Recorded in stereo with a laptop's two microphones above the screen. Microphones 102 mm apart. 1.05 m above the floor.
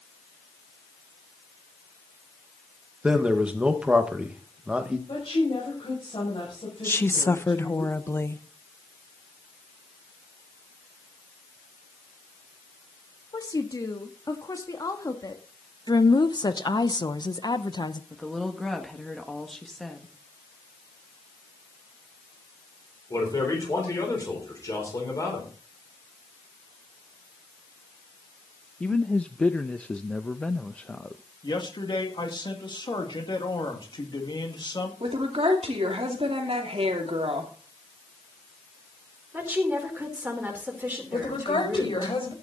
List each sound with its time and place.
3.0 s a man speaking: 10° right (ahead or behind), 1.2 m
5.1 s a woman speaking: 60° left (ahead or behind), 6 m
6.8 s a woman speaking: 25° left (ahead or behind), 0.5 m
13.3 s a woman speaking: 35° left (ahead or behind), 1.3 m
15.9 s a woman speaking: 45° left (ahead or behind), 0.8 m
18.1 s a woman speaking: 5° left (ahead or behind), 1.7 m
23.1 s a man speaking: 35° left (ahead or behind), 3.5 m
28.8 s a man speaking: 10° left (ahead or behind), 0.5 m
31.4 s a man speaking: 45° left (ahead or behind), 1.9 m
35.0 s a woman speaking: 70° right (ahead or behind), 2.5 m
39.3 s a woman speaking: 20° right (ahead or behind), 4 m
41.1 s a woman speaking: 60° left (ahead or behind), 4.5 m